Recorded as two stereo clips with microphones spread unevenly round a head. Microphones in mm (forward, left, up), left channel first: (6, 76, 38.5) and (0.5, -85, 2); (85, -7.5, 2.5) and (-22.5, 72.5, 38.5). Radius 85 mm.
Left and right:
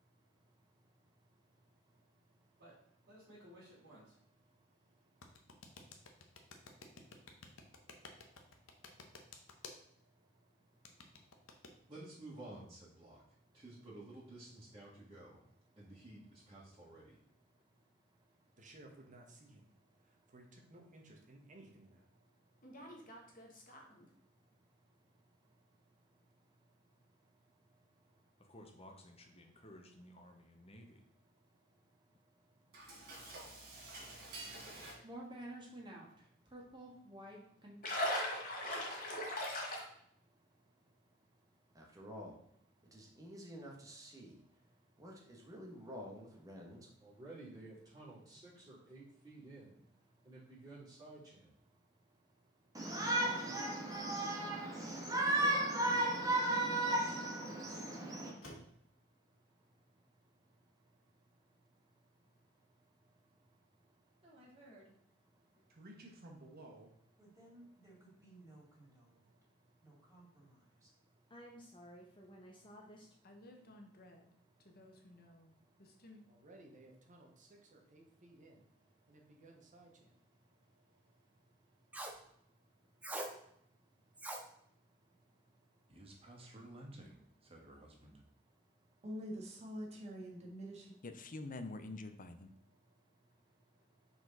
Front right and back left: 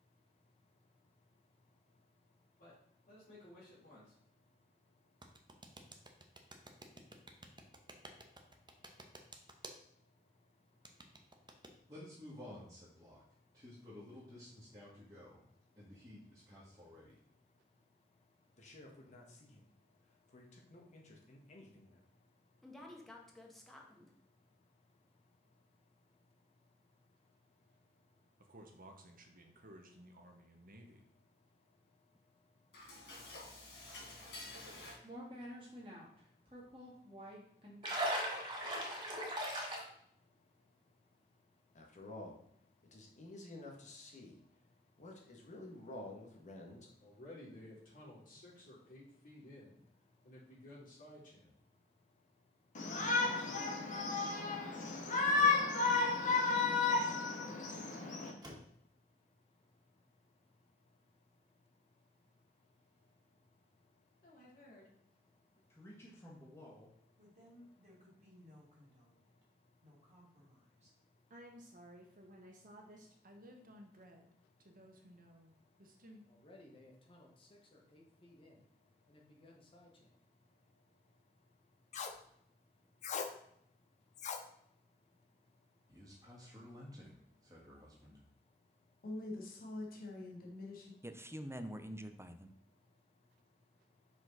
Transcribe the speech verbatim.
But let us make a wish at once. Let us move on, said Block. 'Tis but a little distance now to go, and the heat is past already. The sheriff would not see him, for he took no interest in anything now. And Daddy's got to go to Scotland. Of course, boxing should be encouraged in the Army and Navy. More banners went out, purple, white, and... After all, it is easy enough to see what is really wrong with Wren's. Already they have tunneled six or eight feet in and have begun side channel. Oh, I've heard. To reach it from below. With them, there could be no condolment, no compromise. I'm sorry for when I saw this. I lived on dread, to those who know. The stim- Already they have tunneled six or eight feet in and have begun side channel. He is past relenting, said her husband. Only the solitary and diminishing. Yet few men were injured by them.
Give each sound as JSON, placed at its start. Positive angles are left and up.
{"t": 2.6, "sound": "a man speaking", "azimuth_deg": -65, "distance_m": 3.0}
{"t": 5.2, "sound": "a clap", "azimuth_deg": 85, "distance_m": 0.9}
{"t": 11.9, "sound": "a man speaking", "azimuth_deg": -145, "distance_m": 1.7}
{"t": 18.6, "sound": "a man speaking", "azimuth_deg": -60, "distance_m": 1.5}
{"t": 22.6, "sound": "a woman speaking", "azimuth_deg": 45, "distance_m": 1.7}
{"t": 28.4, "sound": "a man speaking", "azimuth_deg": 145, "distance_m": 1.0}
{"t": 32.7, "sound": "frying", "azimuth_deg": -55, "distance_m": 3.0}
{"t": 35.0, "sound": "a woman speaking", "azimuth_deg": -155, "distance_m": 1.6}
{"t": 37.8, "sound": "a splash", "azimuth_deg": 105, "distance_m": 1.6}
{"t": 41.8, "sound": "a man speaking", "azimuth_deg": -25, "distance_m": 1.7}
{"t": 47.0, "sound": "a man speaking", "azimuth_deg": -25, "distance_m": 3.5}
{"t": 52.8, "sound": "a shout", "azimuth_deg": -25, "distance_m": 1.7}
{"t": 58.4, "sound": "a door slam", "azimuth_deg": 80, "distance_m": 2.0}
{"t": 64.2, "sound": "a woman speaking", "azimuth_deg": -40, "distance_m": 3.0}
{"t": 65.7, "sound": "a man speaking", "azimuth_deg": -105, "distance_m": 1.5}
{"t": 67.2, "sound": "a woman speaking", "azimuth_deg": -165, "distance_m": 2.0}
{"t": 71.3, "sound": "a woman speaking", "azimuth_deg": 150, "distance_m": 0.7}
{"t": 73.2, "sound": "a woman speaking", "azimuth_deg": 125, "distance_m": 1.1}
{"t": 76.3, "sound": "a man speaking", "azimuth_deg": -75, "distance_m": 1.3}
{"t": 81.9, "sound": "tape being pulled", "azimuth_deg": 0, "distance_m": 0.6}
{"t": 85.9, "sound": "a man speaking", "azimuth_deg": -145, "distance_m": 1.5}
{"t": 89.0, "sound": "a woman speaking", "azimuth_deg": -40, "distance_m": 1.5}
{"t": 91.0, "sound": "a man speaking", "azimuth_deg": 60, "distance_m": 0.6}